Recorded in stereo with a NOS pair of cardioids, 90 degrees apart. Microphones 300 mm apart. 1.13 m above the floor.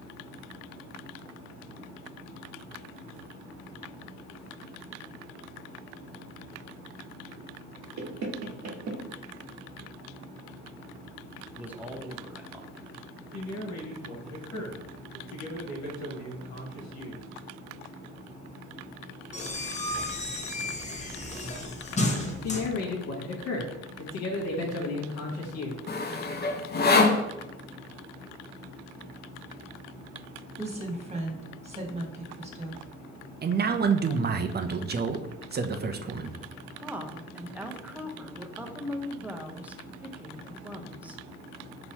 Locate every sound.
8.0 s knocking: 65° right, 1.1 m
11.5 s a man speaking: 5° right, 0.9 m
13.3 s a man speaking: 70° left, 1.9 m
19.3 s a squeak: 25° left, 0.9 m
22.4 s a man speaking: 60° left, 1.1 m
25.9 s sawing: 30° left, 0.7 m
30.6 s a woman speaking: 20° right, 1.5 m
33.4 s a man speaking: 35° right, 0.6 m
36.8 s a woman speaking: 5° right, 0.8 m